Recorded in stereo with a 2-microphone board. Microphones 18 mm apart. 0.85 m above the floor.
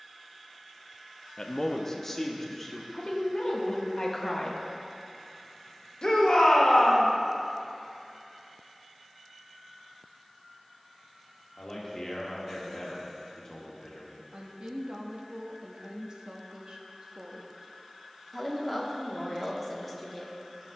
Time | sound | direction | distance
1.4 | a man speaking | 40° left (ahead or behind) | 0.7 m
2.9 | a woman speaking | 40° left (ahead or behind) | 1.3 m
6.0 | a shout | 50° left (ahead or behind) | 1.5 m
11.6 | a man speaking | 25° left (ahead or behind) | 1.7 m
14.3 | a woman speaking | 60° right (ahead or behind) | 1.1 m
18.3 | a woman speaking | centre (ahead or behind) | 1.5 m